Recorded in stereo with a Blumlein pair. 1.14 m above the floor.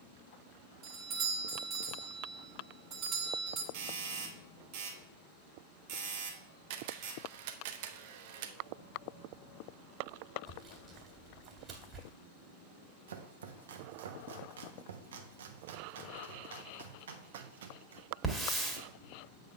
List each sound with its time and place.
0.8 s a doorbell: 40° right, 1.5 m
3.7 s a doorbell: 45° right, 1.5 m
6.7 s a camera shutter: 50° right, 0.7 m
10.5 s sawing: 25° right, 2.5 m
13.1 s chopping: 65° right, 1.0 m
18.2 s a hiss: 5° right, 1.8 m